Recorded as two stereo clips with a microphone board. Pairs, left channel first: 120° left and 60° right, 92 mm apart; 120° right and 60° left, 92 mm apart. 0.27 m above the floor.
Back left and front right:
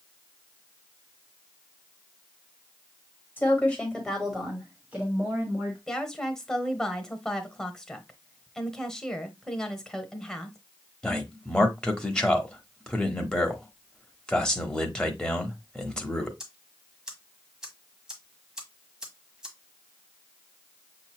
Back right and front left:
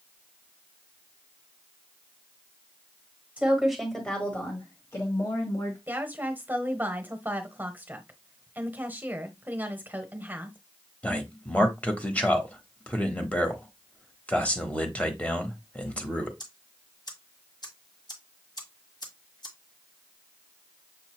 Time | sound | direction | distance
3.4 | a woman speaking | 110° left | 1.5 m
5.9 | a woman speaking | 45° left | 0.9 m
11.0 | a man speaking | 170° right | 0.9 m
16.4 | ticking | 140° right | 1.4 m